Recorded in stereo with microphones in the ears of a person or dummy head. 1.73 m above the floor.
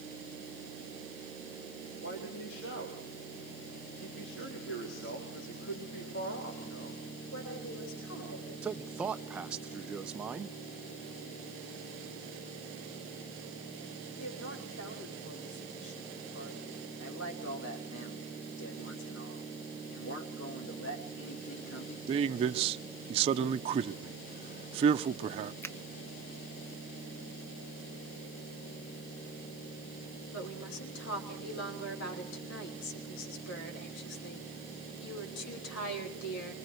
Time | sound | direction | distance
2.0 | a man speaking | 75° left (ahead or behind) | 4.5 m
7.3 | a woman speaking | 90° left | 8.5 m
8.6 | a man speaking | centre (ahead or behind) | 1.0 m
14.2 | a woman speaking | 80° left | 10 m
17.0 | a man speaking | 80° left | 2.5 m
22.1 | a man speaking | 30° right (ahead or behind) | 1.1 m
25.6 | a finger snap | 15° left (ahead or behind) | 1.1 m
30.3 | a woman speaking | 80° left | 5.5 m